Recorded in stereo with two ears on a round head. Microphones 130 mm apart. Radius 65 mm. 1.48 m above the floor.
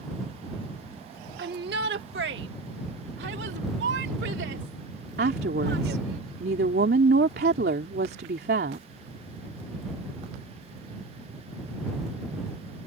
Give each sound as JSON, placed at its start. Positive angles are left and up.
{"t": 1.4, "sound": "a shout", "side_deg": -80}
{"t": 5.2, "sound": "a woman speaking", "side_deg": -70}